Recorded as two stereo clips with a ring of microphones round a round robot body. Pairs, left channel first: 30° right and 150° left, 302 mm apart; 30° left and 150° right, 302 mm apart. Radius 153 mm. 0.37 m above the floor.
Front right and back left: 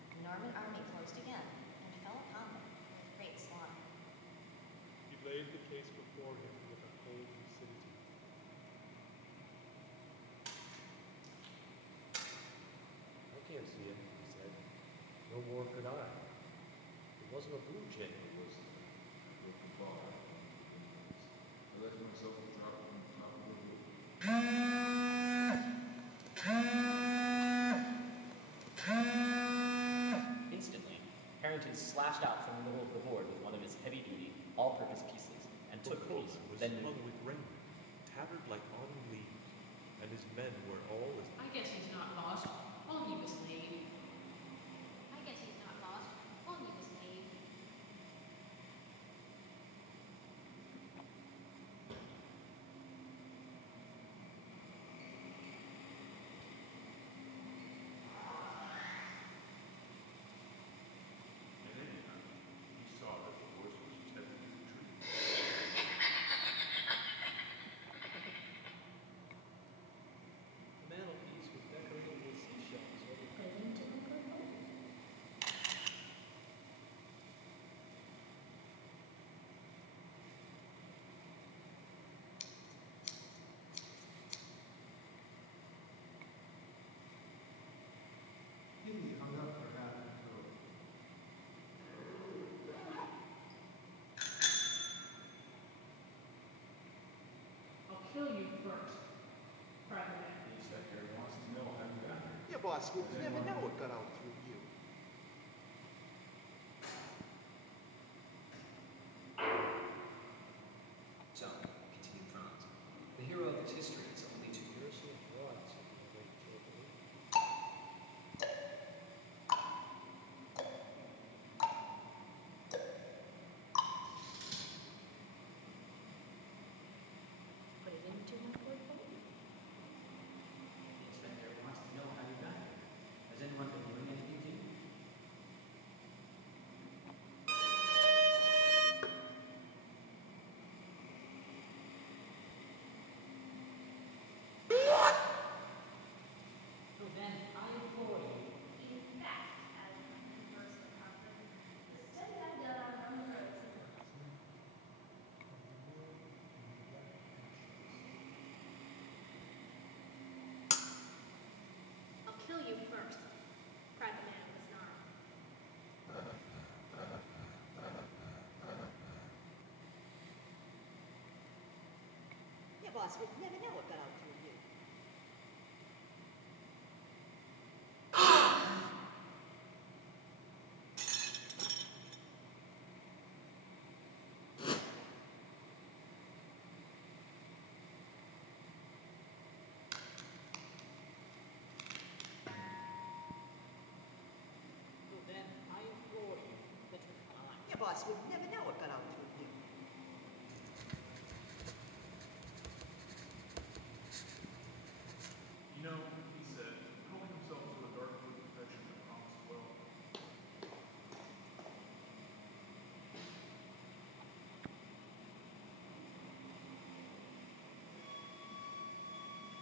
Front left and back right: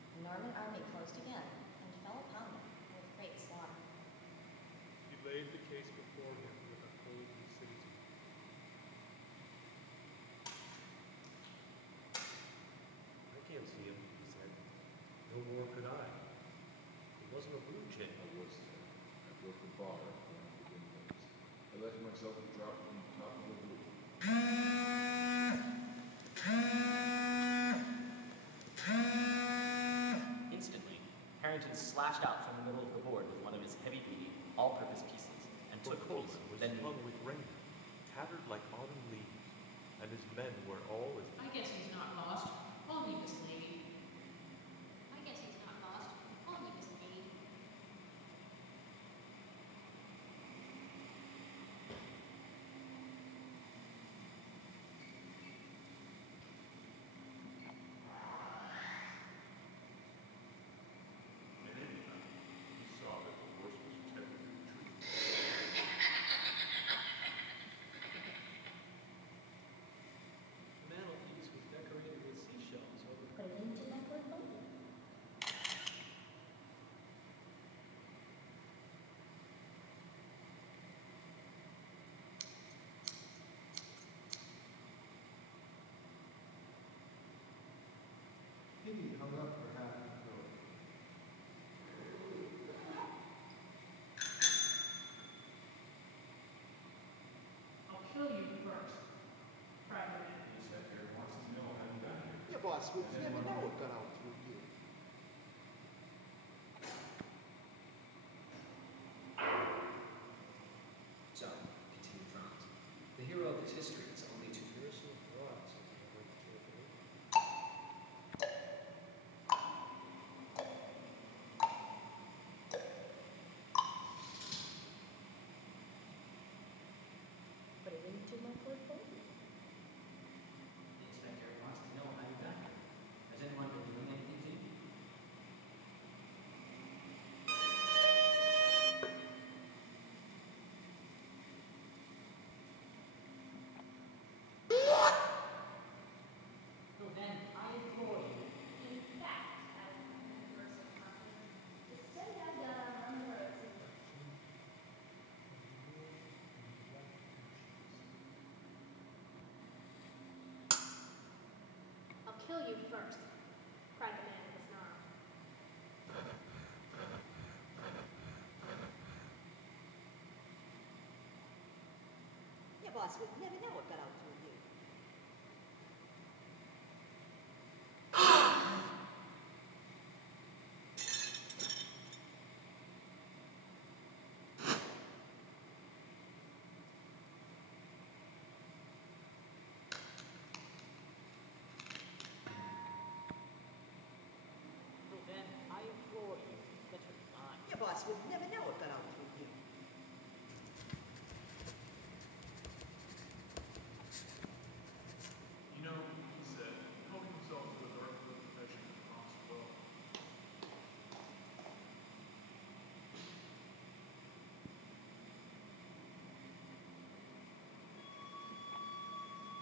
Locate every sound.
0.1 s a woman speaking: 45° right, 2 m
5.1 s a man speaking: 15° left, 1.1 m
10.4 s a splash: 105° left, 2.5 m
13.3 s a man speaking: 145° right, 1.5 m
18.2 s a man speaking: 50° right, 3 m
24.2 s a phone buzzing: 65° left, 0.8 m
30.5 s a man speaking: 150° right, 1.5 m
35.9 s a man speaking: 110° left, 1.0 m
41.4 s a woman speaking: 5° left, 4 m
45.1 s a woman speaking: 115° right, 3.5 m
51.9 s a drawer: 95° left, 3.5 m
58.0 s a zipper: 35° left, 5 m
61.6 s a man speaking: 175° left, 2 m
65.0 s laughter: 110° right, 1.2 m
70.8 s a man speaking: 165° right, 1.5 m
73.4 s a woman speaking: 110° left, 2 m
75.4 s a camera shutter: 120° left, 1.0 m
82.4 s scissors: 100° right, 1.0 m
88.8 s a man speaking: 5° left, 3.5 m
91.8 s a zipper: 110° right, 1.9 m
94.2 s a bicycle bell: 15° right, 2 m
97.9 s a woman speaking: 135° right, 4 m
100.4 s a man speaking: 160° right, 5.5 m
102.5 s a woman speaking: 115° right, 1.2 m
106.8 s cutlery clinking: 25° right, 4.5 m
109.4 s a clunk: 120° right, 3.5 m
111.3 s a man speaking: 160° left, 2.5 m
114.7 s a man speaking: 175° right, 1.1 m
117.3 s ticking: 15° left, 1.6 m
124.0 s scissors: 95° left, 7 m
127.8 s a woman speaking: 130° left, 1.3 m
131.0 s a man speaking: 160° right, 4 m
137.5 s a violin: straight behind, 0.7 m
139.0 s knocking: 40° right, 0.8 m
144.7 s a shout: 80° left, 0.8 m
147.0 s a man speaking: 175° right, 1.9 m
148.8 s a woman speaking: 135° left, 7 m
153.8 s a man speaking: 90° left, 1.4 m
160.7 s breaking glass: 85° right, 0.6 m
162.3 s a woman speaking: 145° left, 1.6 m
166.1 s breathing: 110° right, 0.5 m
172.8 s a woman speaking: 175° left, 1.1 m
178.1 s a gasp: straight behind, 0.8 m
181.0 s a rattle: 160° left, 0.8 m
184.6 s a whoosh: 105° right, 0.8 m
189.9 s a crack: 120° left, 1.4 m
192.5 s a guitar: 115° right, 5 m
195.1 s a man speaking: 70° right, 1.4 m
197.7 s a woman speaking: 15° right, 1.3 m
200.5 s writing: 95° left, 0.6 m
205.7 s a man speaking: 70° left, 4 m
210.1 s footsteps: 115° right, 0.7 m; by 211.8 s 135° right, 1.6 m
213.1 s a snare drum: 115° right, 5 m
217.9 s a flute: 5° left, 7 m